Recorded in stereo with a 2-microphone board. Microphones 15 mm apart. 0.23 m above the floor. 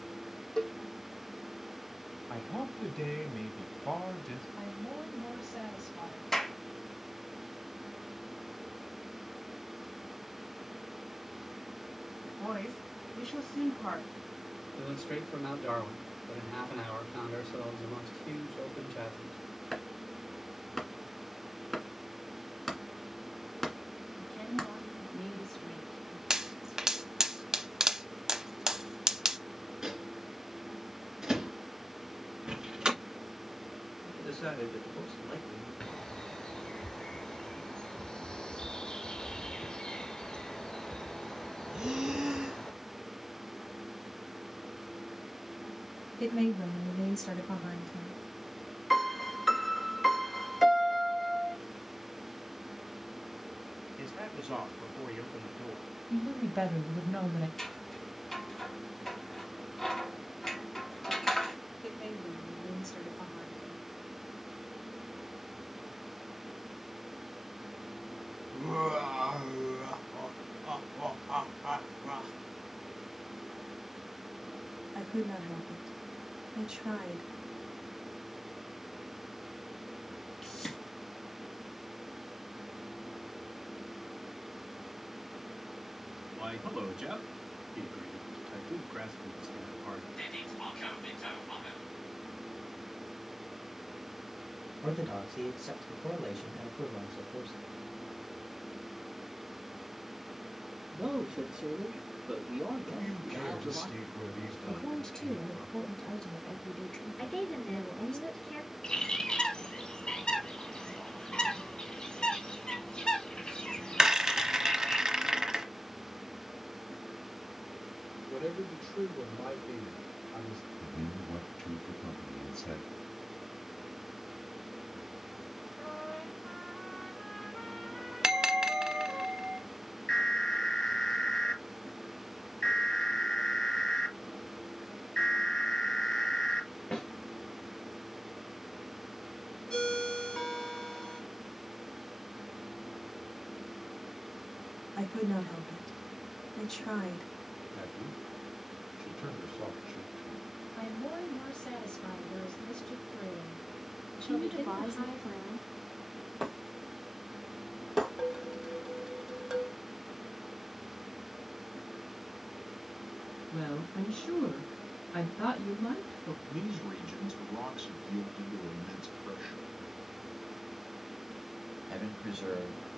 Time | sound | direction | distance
0.6 | a cowbell | 45° left (ahead or behind) | 2.5 m
2.3 | a man speaking | 25° left (ahead or behind) | 1.3 m
4.6 | a woman speaking | 15° right (ahead or behind) | 1.7 m
6.3 | a clap | 25° left (ahead or behind) | 1.8 m
12.4 | a woman speaking | 5° left (ahead or behind) | 1.5 m
14.8 | a man speaking | 20° left (ahead or behind) | 4 m
19.7 | chopping | 15° left (ahead or behind) | 1.8 m
24.2 | a woman speaking | 30° left (ahead or behind) | 3 m
26.3 | a pop | 35° right (ahead or behind) | 0.8 m
29.8 | a microwave | 45° right (ahead or behind) | 2.5 m
32.5 | a door slam | 60° right (ahead or behind) | 2 m
34.0 | a man speaking | 40° left (ahead or behind) | 3 m
35.8 | a bird | 75° left (ahead or behind) | 1.1 m
41.7 | breathing | 60° right (ahead or behind) | 2 m
46.2 | a woman speaking | 20° left (ahead or behind) | 1.6 m
48.9 | a piano | 5° left (ahead or behind) | 0.6 m
54.0 | a man speaking | 40° right (ahead or behind) | 1.5 m
56.1 | a woman speaking | 15° right (ahead or behind) | 1.6 m
57.6 | scissors | 15° left (ahead or behind) | 3 m
61.8 | a woman speaking | 15° left (ahead or behind) | 1.3 m
68.5 | laughter | 50° right (ahead or behind) | 1.4 m
75.0 | a woman speaking | 40° right (ahead or behind) | 1.2 m
80.4 | a whoosh | 15° left (ahead or behind) | 4 m
86.3 | a man speaking | 50° right (ahead or behind) | 2.0 m
90.2 | whispering | 45° left (ahead or behind) | 1.8 m
94.8 | a man speaking | 20° right (ahead or behind) | 3 m
100.9 | a man speaking | 60° right (ahead or behind) | 1.7 m
102.9 | a man speaking | 10° left (ahead or behind) | 3.5 m
104.7 | a woman speaking | 55° left (ahead or behind) | 2.5 m
107.2 | a woman speaking | 30° left (ahead or behind) | 3.5 m
108.8 | a bird | 75° left (ahead or behind) | 1.7 m
114.0 | a rattle | 45° right (ahead or behind) | 1.2 m
118.3 | a man speaking | 25° left (ahead or behind) | 4 m
120.8 | a man speaking | 25° left (ahead or behind) | 4 m
125.8 | a trumpet | 20° left (ahead or behind) | 4 m
128.2 | a bell | 35° right (ahead or behind) | 0.5 m
130.1 | an alarm | 60° left (ahead or behind) | 3.5 m
136.9 | a snare drum | 45° left (ahead or behind) | 3 m
139.7 | a ringtone | 50° left (ahead or behind) | 1.5 m
145.0 | a woman speaking | 20° left (ahead or behind) | 1.7 m
147.7 | a man speaking | 35° right (ahead or behind) | 1.6 m
150.8 | a woman speaking | 55° left (ahead or behind) | 3 m
154.3 | a woman speaking | 40° right (ahead or behind) | 1.5 m
156.4 | breaking glass | centre (ahead or behind) | 2.5 m
158.2 | dishes clattering | 45° right (ahead or behind) | 1.1 m
163.5 | a woman speaking | 55° left (ahead or behind) | 3 m
166.4 | a man speaking | 40° right (ahead or behind) | 1.7 m
171.9 | a man speaking | 30° right (ahead or behind) | 1.7 m